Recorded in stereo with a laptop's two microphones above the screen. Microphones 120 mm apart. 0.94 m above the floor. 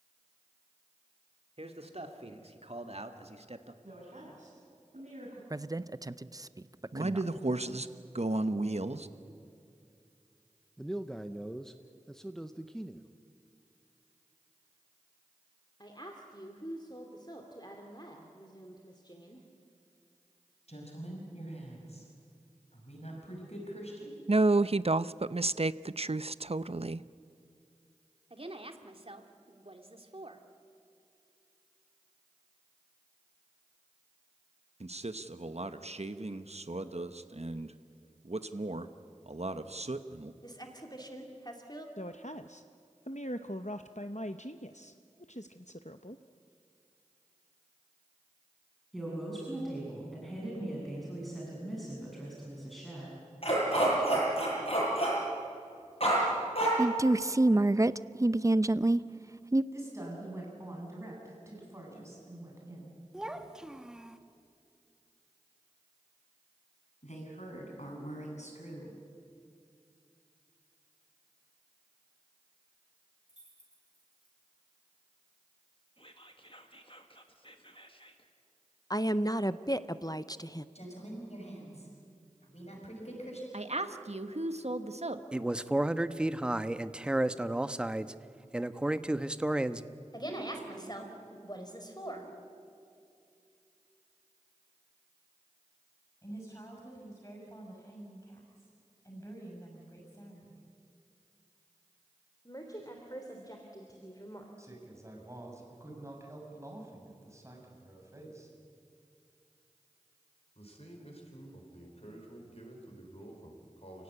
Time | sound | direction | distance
1.6 | a man speaking | 55° right (ahead or behind) | 3 m
3.8 | a woman speaking | 65° right (ahead or behind) | 7.5 m
5.5 | a man speaking | 30° right (ahead or behind) | 0.6 m
6.9 | a man speaking | 60° right (ahead or behind) | 1.0 m
10.8 | a man speaking | 5° left (ahead or behind) | 0.7 m
15.8 | a woman speaking | 35° left (ahead or behind) | 2.5 m
20.7 | a woman speaking | 55° left (ahead or behind) | 5 m
24.3 | a woman speaking | 50° right (ahead or behind) | 0.6 m
28.3 | a woman speaking | 50° right (ahead or behind) | 2 m
34.8 | a man speaking | 60° right (ahead or behind) | 0.8 m
40.4 | a woman speaking | 30° left (ahead or behind) | 2.5 m
42.0 | a woman speaking | 65° left (ahead or behind) | 0.7 m
48.9 | a woman speaking | centre (ahead or behind) | 7 m
53.4 | a dog barking | 50° left (ahead or behind) | 10 m
56.8 | a woman speaking | 25° right (ahead or behind) | 0.7 m
59.7 | a woman speaking | 20° right (ahead or behind) | 9.5 m
63.1 | a child speaking | 5° right (ahead or behind) | 1.0 m
67.0 | a woman speaking | 65° left (ahead or behind) | 7 m
73.3 | keys jangling | 60° right (ahead or behind) | 9.5 m
76.0 | whispering | 45° left (ahead or behind) | 1.8 m
78.9 | a woman speaking | 30° left (ahead or behind) | 0.7 m
80.8 | a woman speaking | 60° left (ahead or behind) | 6.5 m
83.5 | a woman speaking | 60° right (ahead or behind) | 1.4 m
85.3 | a man speaking | 5° right (ahead or behind) | 1.0 m
90.1 | a woman speaking | 35° left (ahead or behind) | 4.5 m
96.2 | a woman speaking | 25° left (ahead or behind) | 6 m
102.5 | a woman speaking | 30° left (ahead or behind) | 3 m
104.6 | a man speaking | 20° right (ahead or behind) | 7 m
110.5 | a man speaking | 55° left (ahead or behind) | 4.5 m